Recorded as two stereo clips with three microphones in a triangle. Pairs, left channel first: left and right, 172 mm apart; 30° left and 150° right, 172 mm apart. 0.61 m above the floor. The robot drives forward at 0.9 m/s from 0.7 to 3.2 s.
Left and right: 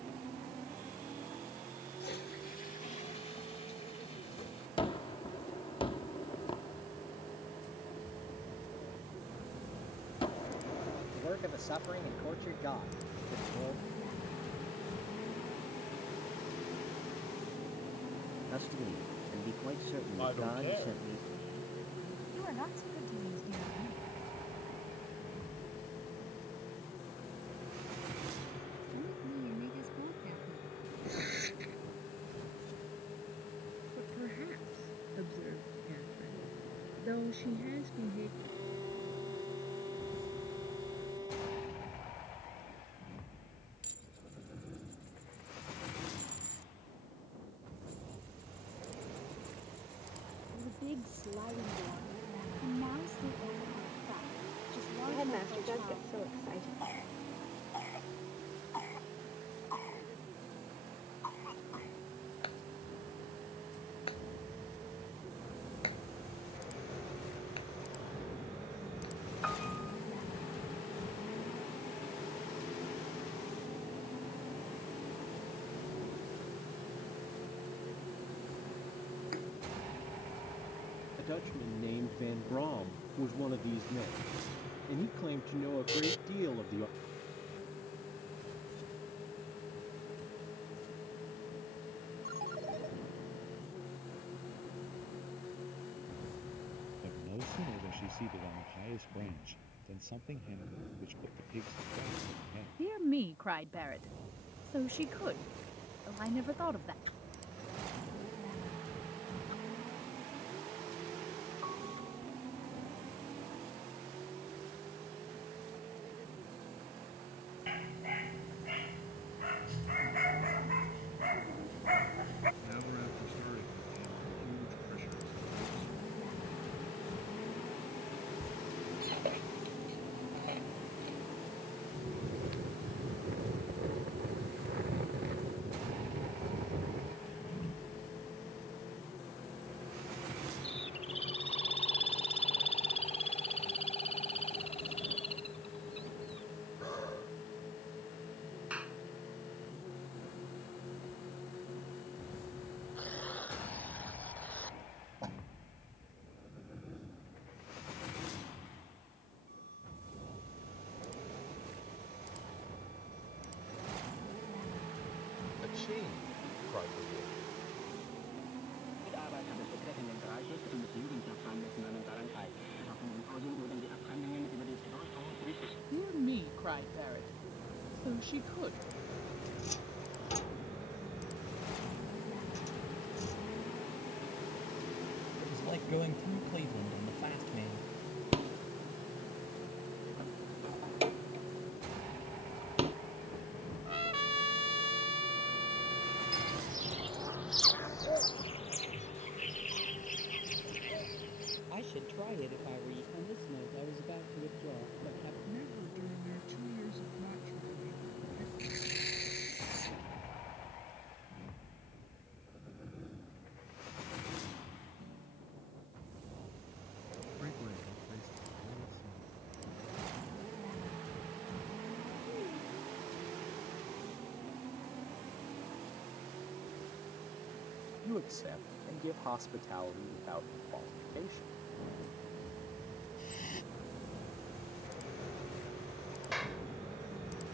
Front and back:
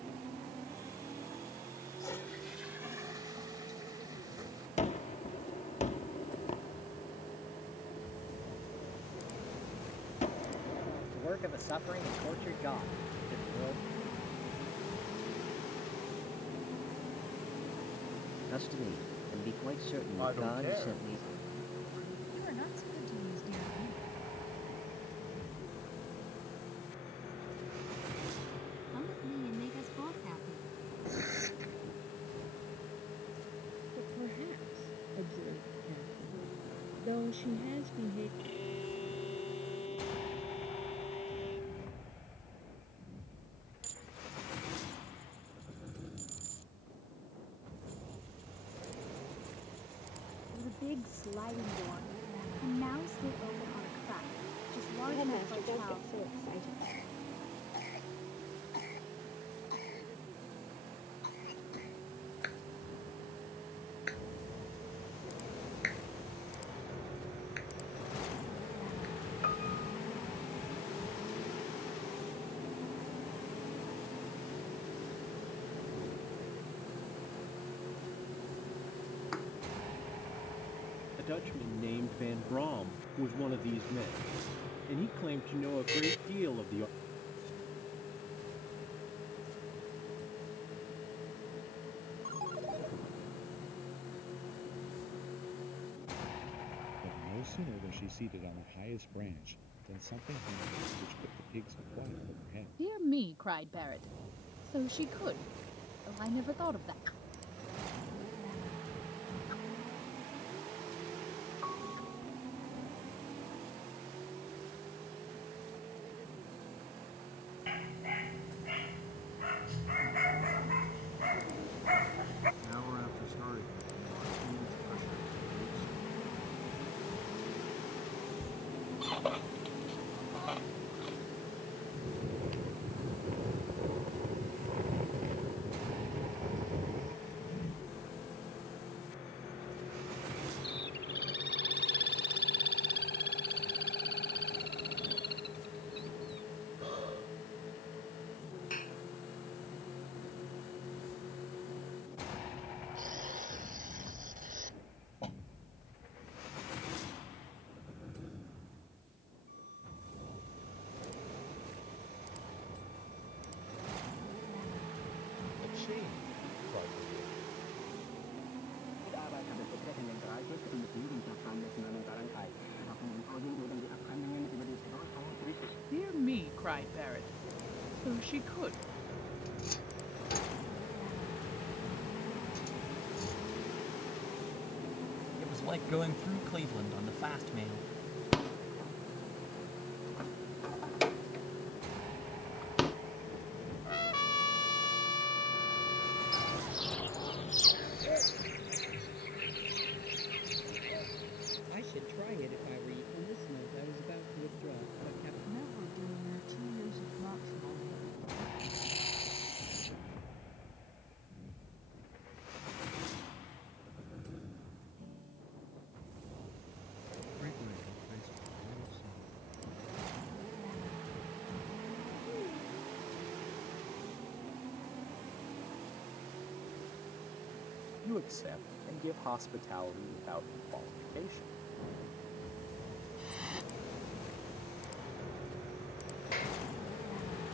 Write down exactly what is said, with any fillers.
The work of a suffering and tortured God to this world. Trust me, and be quite certain that God has sent me. You are not so good to use, dear one. Come with me and make us both happy. But perhaps, observed Catherine, though she has behaved... Big sliding door, and now sit over on the front, just large enough for a child. Get so excited. A Dutchman named Van Brom was one of these men, and he claimed to know a great deal of the art. But no sooner was she seated on the highest branch than something happened which put the pig's blood out of her head. Dear me, cried Barrett. So she could. Well, I never thought of that. An hour after starting, we came on huge pressures, a great storm. A chain, cried the boy. Mitarbeit habe betreffenden Bereiches des Jugendverbandes Langenkarankai auf dem Symposium wurden die Abhandlungen über die Bedeutung Christi. Dear me, cried Barrett. So she could. It was like going through Cleveland on the fast mail. I should try it if I were you. On this note, I was about to withdraw, but kept... Never during our two years of matrimony. Straightway her face was very sober. You accept and give hospitality without qualification.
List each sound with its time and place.
2.0 s a toilet flushing: 95° left; by 4.7 s 145° left
4.8 s a gunshot: 45° left
11.2 s a man speaking: 80° left
18.5 s a man speaking: 35° right
20.2 s a man speaking: 145° left
22.3 s a woman speaking: 15° left
28.9 s a woman speaking: 60° right
31.1 s tearing paper: 75° right
34.0 s a woman speaking: 100° right
38.4 s a violin: 20° right
43.8 s dishes clattering: 85° left
50.5 s a woman speaking: 45° right
55.1 s a woman speaking: 10° right
56.8 s a cough: 15° left
62.4 s a clap: 35° left
69.4 s a piano: straight ahead
79.3 s a thud: 60° right
81.2 s a man speaking: 85° left
85.9 s a buzzer: 35° left
92.2 s a ringtone: 115° right
97.0 s a man speaking: 125° right
102.8 s a woman speaking: 150° right
107.0 s a whoosh: 35° right
111.6 s a piano: 90° right
117.7 s a dog barking: 120° right
122.6 s a man speaking: 80° right
128.4 s a squeak: 60° right
131.9 s snoring: 105° right
137.2 s a drawer: 40° left
140.6 s a bird: 40° left
146.8 s breathing: 160° left
148.7 s a clap: 10° right
152.9 s tearing paper: 170° left
155.2 s a door slam: 20° right
159.5 s a flute: 55° left
165.6 s a man speaking: 175° left
169.1 s a man speaking: straight ahead
175.9 s a woman speaking: 75° right
179.4 s a cupboard door: 50° left
185.4 s a man speaking: 120° left
188.3 s a rattle: 60° right
193.8 s a trumpet: 35° right
196.3 s footsteps: 85° right; by 201.6 s 55° left
201.7 s a woman speaking: 140° right
203.1 s a man speaking: 30° left
205.5 s a woman speaking: 80° right
208.6 s tearing paper: 85° left
215.0 s a guitar: 110° right
217.4 s a man speaking: 165° right
222.2 s a child speaking: 40° right
228.0 s a man speaking: 115° right
233.2 s dripping: 125° left
236.3 s a clap: straight ahead